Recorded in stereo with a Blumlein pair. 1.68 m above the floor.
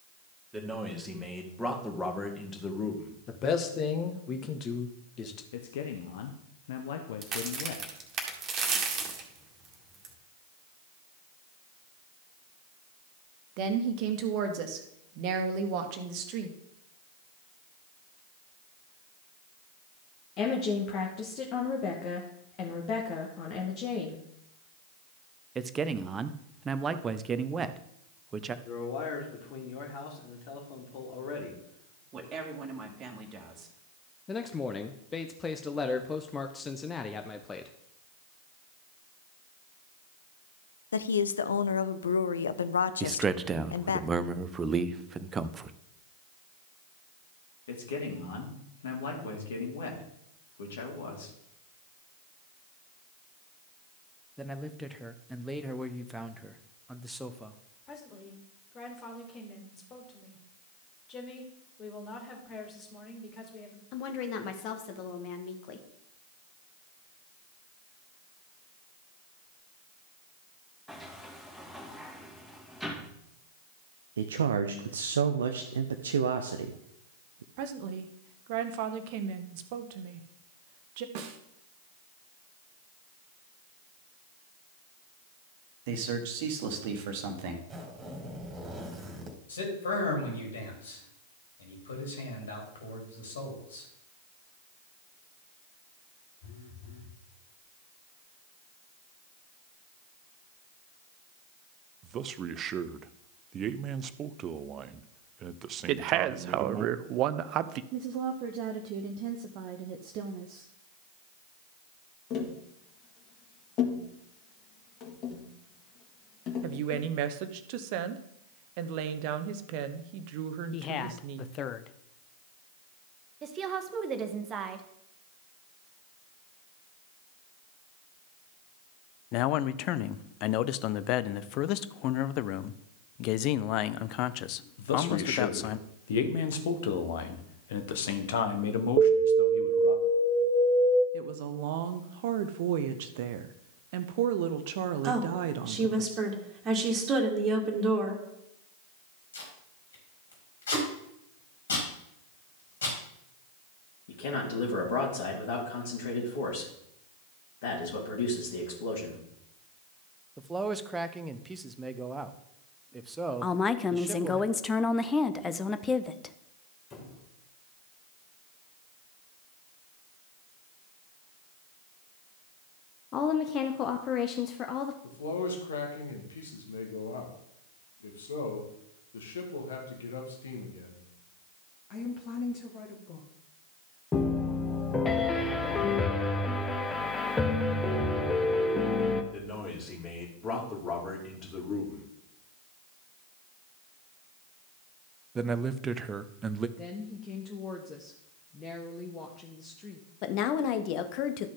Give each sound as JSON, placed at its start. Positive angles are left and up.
{"t": 0.5, "sound": "a man speaking", "azimuth_deg": -10, "distance_m": 2.5}
{"t": 3.3, "sound": "a man speaking", "azimuth_deg": 30, "distance_m": 1.6}
{"t": 5.5, "sound": "a man speaking", "azimuth_deg": 55, "distance_m": 0.9}
{"t": 7.2, "sound": "a crack", "azimuth_deg": -25, "distance_m": 2.0}
{"t": 13.6, "sound": "a woman speaking", "azimuth_deg": -40, "distance_m": 1.5}
{"t": 20.4, "sound": "a woman speaking", "azimuth_deg": 35, "distance_m": 1.4}
{"t": 25.6, "sound": "a man speaking", "azimuth_deg": -20, "distance_m": 0.8}
{"t": 28.6, "sound": "a man speaking", "azimuth_deg": 45, "distance_m": 2.5}
{"t": 32.1, "sound": "a woman speaking", "azimuth_deg": -25, "distance_m": 1.9}
{"t": 34.3, "sound": "a man speaking", "azimuth_deg": 15, "distance_m": 0.7}
{"t": 40.9, "sound": "a woman speaking", "azimuth_deg": 70, "distance_m": 0.5}
{"t": 43.0, "sound": "a man speaking", "azimuth_deg": -20, "distance_m": 0.7}
{"t": 47.7, "sound": "a man speaking", "azimuth_deg": 60, "distance_m": 2.5}
{"t": 54.4, "sound": "a man speaking", "azimuth_deg": 0, "distance_m": 0.9}
{"t": 57.9, "sound": "a woman speaking", "azimuth_deg": 25, "distance_m": 2.5}
{"t": 63.9, "sound": "a woman speaking", "azimuth_deg": 40, "distance_m": 1.5}
{"t": 70.9, "sound": "a sliding door", "azimuth_deg": 5, "distance_m": 2.5}
{"t": 74.2, "sound": "a man speaking", "azimuth_deg": -65, "distance_m": 0.6}
{"t": 77.6, "sound": "a woman speaking", "azimuth_deg": -50, "distance_m": 1.1}
{"t": 81.2, "sound": "a snare drum", "azimuth_deg": -45, "distance_m": 1.2}
{"t": 85.9, "sound": "a man speaking", "azimuth_deg": -50, "distance_m": 1.5}
{"t": 87.7, "sound": "a zipper", "azimuth_deg": -20, "distance_m": 2.5}
{"t": 89.5, "sound": "a man speaking", "azimuth_deg": 65, "distance_m": 3.5}
{"t": 96.4, "sound": "a phone buzzing", "azimuth_deg": 60, "distance_m": 3.0}
{"t": 102.0, "sound": "a man speaking", "azimuth_deg": -30, "distance_m": 0.6}
{"t": 105.9, "sound": "a man speaking", "azimuth_deg": -35, "distance_m": 0.6}
{"t": 107.9, "sound": "a woman speaking", "azimuth_deg": -40, "distance_m": 0.8}
{"t": 112.3, "sound": "tapping", "azimuth_deg": 35, "distance_m": 2.5}
{"t": 116.6, "sound": "a woman speaking", "azimuth_deg": -45, "distance_m": 0.9}
{"t": 120.7, "sound": "a man speaking", "azimuth_deg": 35, "distance_m": 0.7}
{"t": 123.4, "sound": "a woman speaking", "azimuth_deg": -25, "distance_m": 1.4}
{"t": 129.3, "sound": "a man speaking", "azimuth_deg": 40, "distance_m": 0.5}
{"t": 134.8, "sound": "a man speaking", "azimuth_deg": 55, "distance_m": 1.3}
{"t": 139.0, "sound": "an alarm", "azimuth_deg": -35, "distance_m": 1.4}
{"t": 141.1, "sound": "a woman speaking", "azimuth_deg": -50, "distance_m": 0.7}
{"t": 145.0, "sound": "a woman speaking", "azimuth_deg": -30, "distance_m": 2.0}
{"t": 149.3, "sound": "tape being pulled", "azimuth_deg": 70, "distance_m": 4.0}
{"t": 154.1, "sound": "a man speaking", "azimuth_deg": 55, "distance_m": 2.5}
{"t": 160.4, "sound": "a man speaking", "azimuth_deg": -10, "distance_m": 0.9}
{"t": 163.4, "sound": "a woman speaking", "azimuth_deg": 15, "distance_m": 0.8}
{"t": 166.9, "sound": "a squeak", "azimuth_deg": 35, "distance_m": 2.5}
{"t": 173.1, "sound": "a woman speaking", "azimuth_deg": 30, "distance_m": 0.8}
{"t": 175.0, "sound": "a man speaking", "azimuth_deg": 65, "distance_m": 1.7}
{"t": 181.9, "sound": "a woman speaking", "azimuth_deg": 40, "distance_m": 1.7}
{"t": 184.1, "sound": "a piano", "azimuth_deg": 15, "distance_m": 1.1}
{"t": 189.3, "sound": "a man speaking", "azimuth_deg": 30, "distance_m": 2.5}
{"t": 195.3, "sound": "a man speaking", "azimuth_deg": -15, "distance_m": 0.7}
{"t": 196.8, "sound": "a woman speaking", "azimuth_deg": 20, "distance_m": 1.2}
{"t": 200.2, "sound": "a woman speaking", "azimuth_deg": 40, "distance_m": 1.0}